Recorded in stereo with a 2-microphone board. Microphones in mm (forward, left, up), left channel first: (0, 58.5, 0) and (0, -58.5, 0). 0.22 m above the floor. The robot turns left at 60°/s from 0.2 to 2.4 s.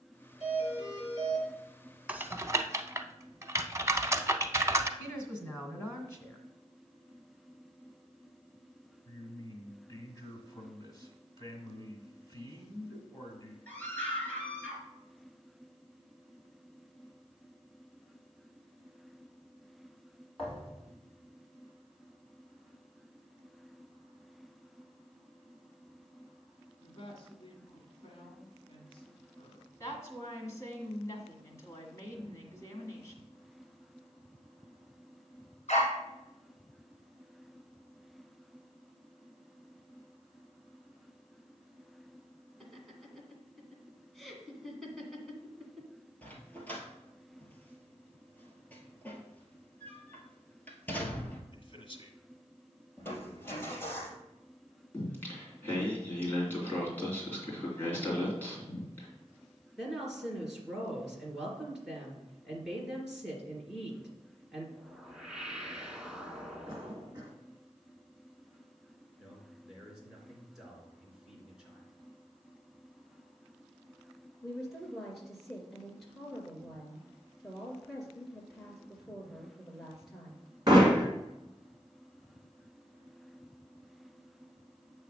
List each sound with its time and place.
0.4 s a doorbell: 90° left, 4.5 m; by 1.5 s 30° left, 4.5 m
2.1 s typing on a keyboard: 10° right (ahead or behind), 0.5 m; by 4.9 s 25° right (ahead or behind), 0.5 m
5.0 s a woman speaking: 15° left (ahead or behind), 1.4 m
9.1 s a man speaking: 30° left (ahead or behind), 1.6 m
13.7 s a scream: 10° left (ahead or behind), 3.5 m
20.4 s a thud: 5° left (ahead or behind), 3 m
26.8 s a man speaking: 40° left (ahead or behind), 1.4 m
29.8 s a woman speaking: 25° left (ahead or behind), 1.8 m
35.7 s a dog barking: 75° left (ahead or behind), 2.0 m
42.6 s laughter: centre (ahead or behind), 2 m
46.2 s a dog barking: 15° left (ahead or behind), 1.3 m
51.5 s a man speaking: 50° left (ahead or behind), 1.4 m
53.0 s crushing: 20° left (ahead or behind), 3 m
54.9 s singing: 15° left (ahead or behind), 2.5 m
59.8 s a woman speaking: 5° right (ahead or behind), 3 m
64.8 s a whoosh: 5° right (ahead or behind), 1.0 m
66.7 s a cough: 30° right (ahead or behind), 1.4 m
69.2 s a man speaking: 5° right (ahead or behind), 3.5 m
74.4 s a woman speaking: centre (ahead or behind), 3 m
80.7 s hammering: 35° right (ahead or behind), 1.9 m